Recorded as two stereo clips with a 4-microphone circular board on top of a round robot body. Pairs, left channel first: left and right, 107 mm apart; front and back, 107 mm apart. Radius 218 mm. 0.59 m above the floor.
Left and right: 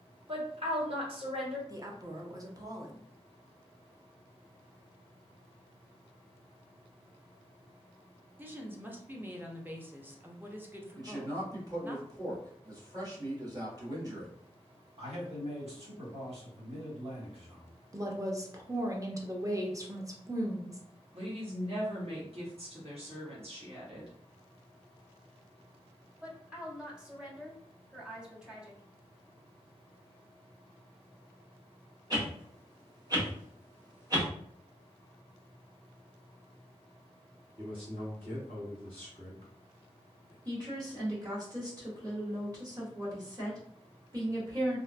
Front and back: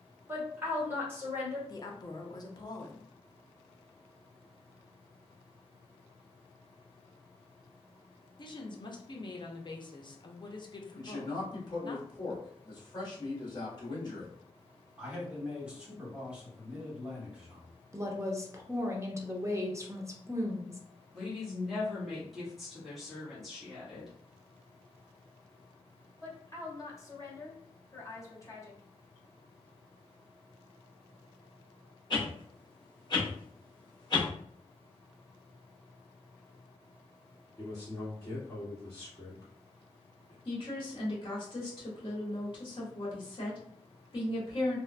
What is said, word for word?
But I'll not surrender. The uproar was appalling. Decisions must be made on the basis of what is good for both. It should not be put with pork, as fresh meat is apt to injure it. I have been made super boss of the mid-Atlantic zone. Blood was pouring into the waves from its wounds. Ladies never make gifts to their servants, she added. But I'll not surrender. Her eyes were tragic. You must not get out of this scrape. Beatrice and Augustus took little notice of what he said, being apparently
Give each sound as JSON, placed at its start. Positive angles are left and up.
{"t": 0.3, "sound": "a woman speaking", "azimuth_deg": -110, "distance_m": 1.6}
{"t": 1.7, "sound": "a woman speaking", "azimuth_deg": -40, "distance_m": 0.8}
{"t": 8.4, "sound": "a woman speaking", "azimuth_deg": -25, "distance_m": 0.9}
{"t": 11.0, "sound": "a man speaking", "azimuth_deg": -40, "distance_m": 1.6}
{"t": 15.0, "sound": "a man speaking", "azimuth_deg": -100, "distance_m": 1.7}
{"t": 17.9, "sound": "a woman speaking", "azimuth_deg": -130, "distance_m": 0.9}
{"t": 21.1, "sound": "a woman speaking", "azimuth_deg": -90, "distance_m": 1.3}
{"t": 26.2, "sound": "a woman speaking", "azimuth_deg": -15, "distance_m": 1.2}
{"t": 32.1, "sound": "a whoosh", "azimuth_deg": -40, "distance_m": 1.4}
{"t": 37.6, "sound": "a man speaking", "azimuth_deg": -60, "distance_m": 2.0}
{"t": 40.5, "sound": "a woman speaking", "azimuth_deg": -40, "distance_m": 1.8}